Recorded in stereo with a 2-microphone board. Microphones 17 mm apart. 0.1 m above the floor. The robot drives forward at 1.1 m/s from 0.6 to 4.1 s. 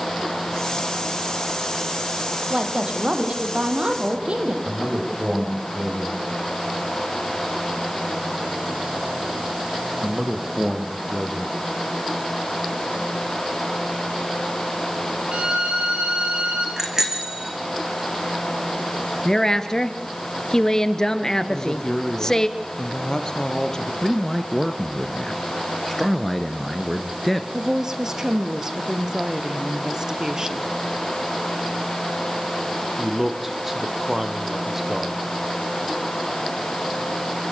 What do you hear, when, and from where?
2.5 s a woman speaking: 60° right (ahead or behind), 5 m; by 4.5 s 70° right (ahead or behind), 4.5 m
4.7 s a man speaking: 5° right (ahead or behind), 10 m
10.0 s a man speaking: 5° right (ahead or behind), 4 m
15.3 s a violin: 85° right, 8.5 m
16.8 s a bicycle bell: 15° right (ahead or behind), 4.5 m
19.2 s a woman speaking: 35° left (ahead or behind), 1.6 m
21.5 s a woman speaking: 45° left (ahead or behind), 3 m
24.0 s a man speaking: 10° left (ahead or behind), 1.2 m
27.5 s a woman speaking: 25° right (ahead or behind), 2 m
33.0 s a man speaking: 20° right (ahead or behind), 3 m